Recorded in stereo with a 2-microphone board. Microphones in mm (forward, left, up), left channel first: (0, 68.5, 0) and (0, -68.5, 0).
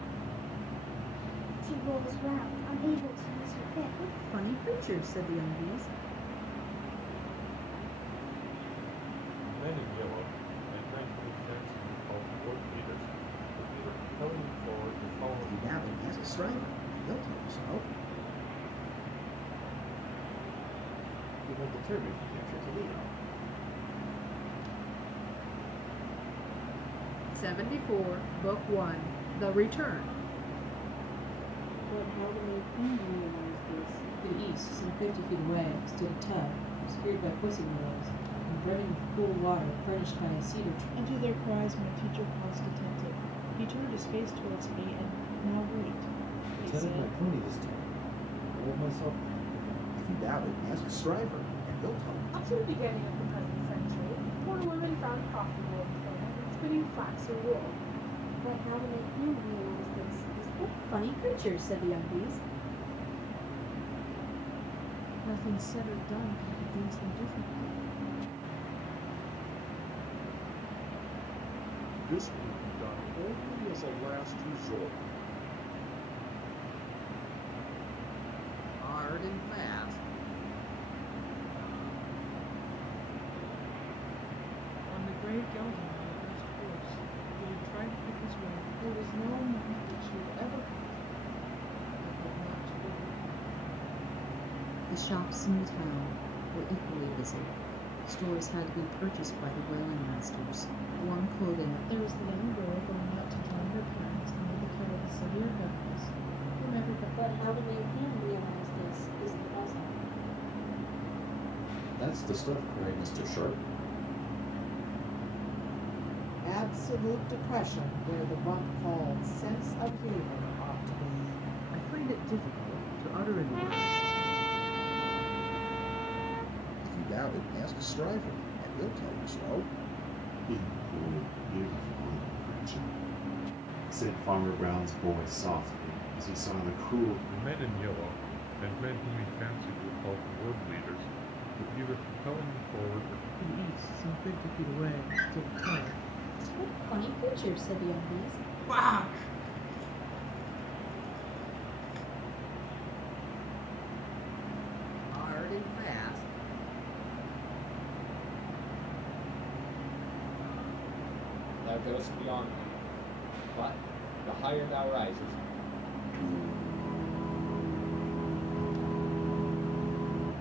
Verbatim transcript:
She rolls round, unable to use her fin. What funny creatures, said the young bees. Men in yellow and nineteen cats called ward beaters would be propelling forward to follow. He Dabbing has a striker. He'll tell you so. He went determined to capture Toledo. seventy-four, Book one, The Return. What held made him realize this? To the east, some fifty feet away, stood a tub, obscured by pussy willows, and brimming with cool water furnished by a cedar tree. And to their cries my teacher paused attentive. He turned his face towards me, and now wait. I tethered my pony this time. I rolled myself. If you doubt it, ask a striver, and he'll tell you. Up to the beginning of the present century, poor women found profitable employment in spinning flax or wool. What held made him realize this? What funny creatures, said the young bees. Nothing said or done can convince them differently. This will be done only as a last resort. Hard and fast. On the gray gelding on a dust horse, he would try to pick his way. There was no moment that she had ever passed before that had not told her everything. The shops in the town were equally busy. Stores had to be purchased by the whaling masters. Warm clothing. There was the young girl going out to join her parents under the cut of the severe governess, whom everybody. What held made him realize this is the puzzle. That's the stuff, cried Mister Sharp. Absolute depression where the rump called sense of humor ought to be. I find it difficult to utter in words. If you doubt it, ask a striver, and he'll tell you so. Big poor, beautiful little creature, said Farmer Brown's boy softly as he saw the cruel. The men in yellow, and men whom he fancied were called ward leaders, were either propelling him forward or. To the east, some fifty feet away, stood a tub. What funny creatures, said the young bees. Quack! Hard and fast. Thou goest beyond them, but the higher thou risest,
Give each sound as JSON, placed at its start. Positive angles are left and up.
{"t": 1.6, "sound": "a woman speaking", "side_deg": -15, "distance_m": 6.0}
{"t": 4.0, "sound": "a woman speaking", "side_deg": -20, "distance_m": 1.3}
{"t": 9.4, "sound": "a man speaking", "side_deg": -45, "distance_m": 6.5}
{"t": 15.4, "sound": "a man speaking", "side_deg": -25, "distance_m": 1.7}
{"t": 21.5, "sound": "a man speaking", "side_deg": -25, "distance_m": 5.0}
{"t": 27.4, "sound": "a woman speaking", "side_deg": 10, "distance_m": 1.6}
{"t": 31.9, "sound": "a woman speaking", "side_deg": 60, "distance_m": 3.0}
{"t": 34.2, "sound": "a woman speaking", "side_deg": 55, "distance_m": 5.5}
{"t": 41.0, "sound": "a woman speaking", "side_deg": -60, "distance_m": 3.0}
{"t": 46.5, "sound": "a man speaking", "side_deg": -60, "distance_m": 5.5}
{"t": 50.0, "sound": "a man speaking", "side_deg": -30, "distance_m": 5.5}
{"t": 52.3, "sound": "a woman speaking", "side_deg": -20, "distance_m": 4.5}
{"t": 58.4, "sound": "a woman speaking", "side_deg": -50, "distance_m": 6.5}
{"t": 60.6, "sound": "a woman speaking", "side_deg": -15, "distance_m": 4.5}
{"t": 65.2, "sound": "a woman speaking", "side_deg": 25, "distance_m": 1.6}
{"t": 72.1, "sound": "a man speaking", "side_deg": -25, "distance_m": 1.6}
{"t": 78.8, "sound": "a woman speaking", "side_deg": 30, "distance_m": 1.2}
{"t": 84.9, "sound": "a woman speaking", "side_deg": 10, "distance_m": 1.6}
{"t": 88.8, "sound": "a woman speaking", "side_deg": -35, "distance_m": 4.5}
{"t": 94.9, "sound": "a woman speaking", "side_deg": 25, "distance_m": 1.8}
{"t": 101.9, "sound": "a woman speaking", "side_deg": 30, "distance_m": 2.5}
{"t": 107.2, "sound": "a woman speaking", "side_deg": 55, "distance_m": 5.5}
{"t": 112.0, "sound": "a man speaking", "side_deg": 25, "distance_m": 4.5}
{"t": 116.4, "sound": "a woman speaking", "side_deg": 25, "distance_m": 4.0}
{"t": 121.7, "sound": "a man speaking", "side_deg": -25, "distance_m": 1.2}
{"t": 123.5, "sound": "a trumpet", "side_deg": -5, "distance_m": 1.2}
{"t": 126.8, "sound": "a man speaking", "side_deg": 30, "distance_m": 2.5}
{"t": 130.5, "sound": "a man speaking", "side_deg": -30, "distance_m": 6.0}
{"t": 137.3, "sound": "a man speaking", "side_deg": -15, "distance_m": 2.0}
{"t": 143.4, "sound": "a woman speaking", "side_deg": 20, "distance_m": 1.1}
{"t": 145.1, "sound": "a squeak", "side_deg": 0, "distance_m": 5.0}
{"t": 146.6, "sound": "a woman speaking", "side_deg": 35, "distance_m": 4.5}
{"t": 148.7, "sound": "a shout", "side_deg": 0, "distance_m": 1.4}
{"t": 155.1, "sound": "a woman speaking", "side_deg": 20, "distance_m": 2.0}
{"t": 161.6, "sound": "a man speaking", "side_deg": -50, "distance_m": 5.5}
{"t": 166.1, "sound": "singing", "side_deg": -15, "distance_m": 5.5}